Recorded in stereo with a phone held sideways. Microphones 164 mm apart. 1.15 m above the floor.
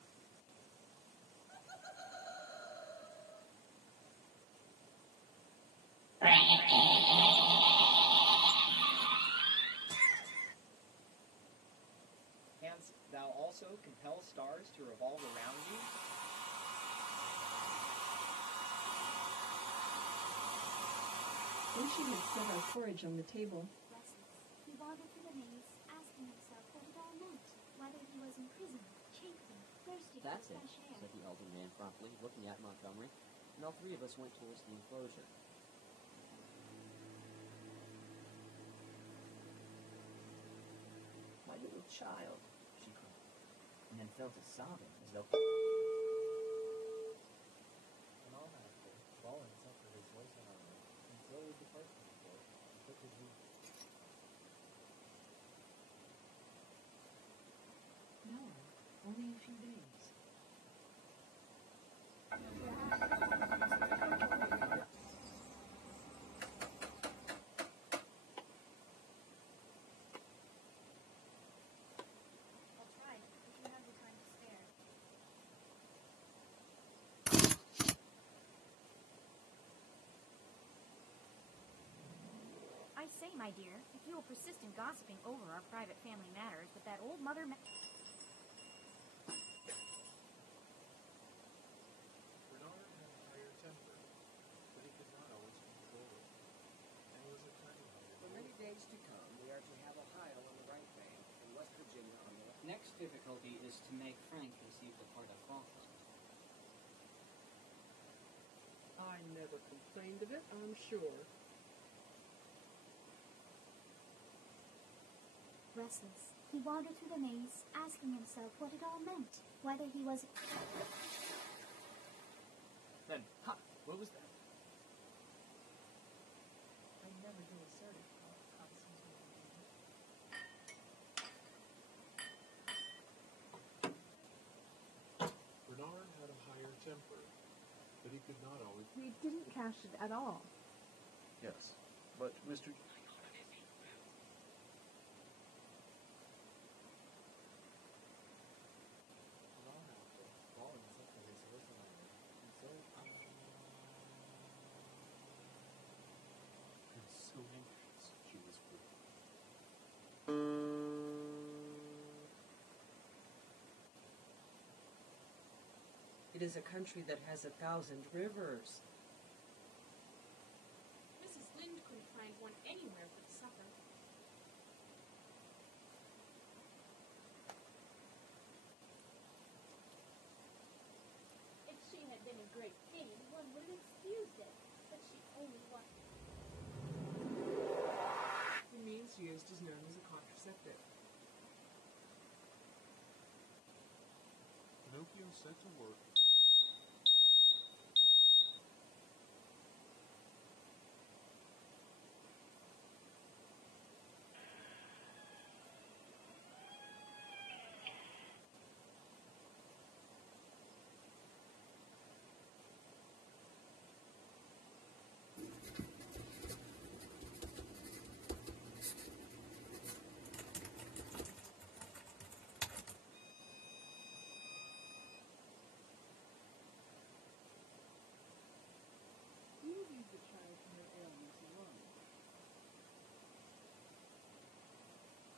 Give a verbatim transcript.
Canst thou also compel stars to revolve around you? When she had set our porridge on the table, restless, he wandered through the maze, asking himself what it all meant, whether he was in prison, chafing, thirsty for fresh air. Said the elder man promptly, looking at Montgomery, and all three of us went towards the enclosure. My little child, she cried, and then fell to sobbing as though... And all after, Rollin suffered his voice on our room, and slowly departed from the floor, and took his leave. No, only a few days. I say, my dear, if you will persist in gossiping over our private family matters, that that old mother... Ma Bernard had a higher temper, but he could not always control it, and was a kind-hearted. For many days to come, we are to have Ohio on the right bank, and West Virginia on the left. Next difficulty is to make Frank conceive the part of Falkland. I never complained of it, I'm sure. Restless, he wandered through the maze, asking himself what it all meant, whether he was... Then, ha! What was that? I never do assert it, Constantine. Bernard had a higher temper, but he could not always... We didn't cash it at all. Yes, but Mister She whispered. It is a country that has a thousand rivers. Missus Lynde couldn't find one anywhere for the supper. If she had been a great dane, one would have excused it, but she only wanted... The means used is known as a contraceptive. Pinocchio set to work.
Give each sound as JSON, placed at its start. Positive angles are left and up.
{"t": 1.5, "sound": "laughter", "side_deg": 20, "distance_m": 0.8}
{"t": 6.2, "sound": "a scream", "side_deg": -25, "distance_m": 0.6}
{"t": 12.6, "sound": "a man speaking", "side_deg": -60, "distance_m": 1.8}
{"t": 15.2, "sound": "a hair dryer", "side_deg": -35, "distance_m": 1.1}
{"t": 21.8, "sound": "a woman speaking", "side_deg": -70, "distance_m": 2.0}
{"t": 23.9, "sound": "a woman speaking", "side_deg": 5, "distance_m": 1.2}
{"t": 30.2, "sound": "a man speaking", "side_deg": -25, "distance_m": 0.8}
{"t": 36.1, "sound": "a microwave", "side_deg": -60, "distance_m": 1.2}
{"t": 41.5, "sound": "a man speaking", "side_deg": -70, "distance_m": 1.8}
{"t": 45.3, "sound": "a bell", "side_deg": 5, "distance_m": 0.8}
{"t": 48.2, "sound": "a man speaking", "side_deg": -30, "distance_m": 1.8}
{"t": 53.5, "sound": "a clink", "side_deg": -75, "distance_m": 2.0}
{"t": 58.2, "sound": "a woman speaking", "side_deg": -45, "distance_m": 2.5}
{"t": 62.3, "sound": "tapping", "side_deg": -70, "distance_m": 1.0}
{"t": 64.9, "sound": "a bird", "side_deg": 30, "distance_m": 1.2}
{"t": 66.4, "sound": "typing on a keyboard", "side_deg": -80, "distance_m": 1.9}
{"t": 68.4, "sound": "chopping", "side_deg": 15, "distance_m": 0.8}
{"t": 72.8, "sound": "a woman speaking", "side_deg": -65, "distance_m": 2.0}
{"t": 77.3, "sound": "a drill", "side_deg": 0, "distance_m": 0.5}
{"t": 81.3, "sound": "a whoosh", "side_deg": -60, "distance_m": 1.8}
{"t": 83.0, "sound": "a woman speaking", "side_deg": -10, "distance_m": 0.7}
{"t": 87.7, "sound": "a bell", "side_deg": -10, "distance_m": 0.6}
{"t": 92.5, "sound": "a man speaking", "side_deg": -65, "distance_m": 2.0}
{"t": 98.2, "sound": "a man speaking", "side_deg": -70, "distance_m": 0.9}
{"t": 102.6, "sound": "a man speaking", "side_deg": -55, "distance_m": 2.5}
{"t": 109.0, "sound": "a woman speaking", "side_deg": -50, "distance_m": 0.9}
{"t": 115.8, "sound": "a woman speaking", "side_deg": -15, "distance_m": 1.1}
{"t": 120.3, "sound": "a splash", "side_deg": -65, "distance_m": 1.6}
{"t": 123.1, "sound": "a man speaking", "side_deg": -20, "distance_m": 1.2}
{"t": 127.0, "sound": "a woman speaking", "side_deg": -15, "distance_m": 1.6}
{"t": 130.3, "sound": "a clink", "side_deg": 0, "distance_m": 1.0}
{"t": 133.5, "sound": "a door slam", "side_deg": 35, "distance_m": 0.8}
{"t": 135.7, "sound": "a man speaking", "side_deg": -45, "distance_m": 2.0}
{"t": 138.9, "sound": "a woman speaking", "side_deg": 10, "distance_m": 0.6}
{"t": 141.4, "sound": "a man speaking", "side_deg": -10, "distance_m": 0.6}
{"t": 142.9, "sound": "whispering", "side_deg": -65, "distance_m": 1.0}
{"t": 149.6, "sound": "a man speaking", "side_deg": -75, "distance_m": 1.1}
{"t": 152.9, "sound": "a microwave", "side_deg": -35, "distance_m": 1.6}
{"t": 156.9, "sound": "a man speaking", "side_deg": -40, "distance_m": 2.0}
{"t": 160.3, "sound": "a guitar", "side_deg": 0, "distance_m": 0.6}
{"t": 166.3, "sound": "a woman speaking", "side_deg": -75, "distance_m": 1.1}
{"t": 171.2, "sound": "a woman speaking", "side_deg": -70, "distance_m": 2.0}
{"t": 177.5, "sound": "frying", "side_deg": -35, "distance_m": 0.8}
{"t": 181.7, "sound": "a woman speaking", "side_deg": 25, "distance_m": 1.5}
{"t": 185.9, "sound": "a whoosh", "side_deg": 10, "distance_m": 0.9}
{"t": 188.7, "sound": "a woman speaking", "side_deg": -80, "distance_m": 2.0}
{"t": 194.8, "sound": "a man speaking", "side_deg": 25, "distance_m": 0.7}
{"t": 196.2, "sound": "a fire alarm", "side_deg": -5, "distance_m": 1.1}
{"t": 204.3, "sound": "a squeak", "side_deg": -55, "distance_m": 1.7}
{"t": 215.4, "sound": "writing", "side_deg": -60, "distance_m": 1.9}
{"t": 220.2, "sound": "typing on a keyboard", "side_deg": 5, "distance_m": 1.5}
{"t": 223.1, "sound": "a violin", "side_deg": 20, "distance_m": 1.5}
{"t": 229.6, "sound": "a woman speaking", "side_deg": -55, "distance_m": 0.8}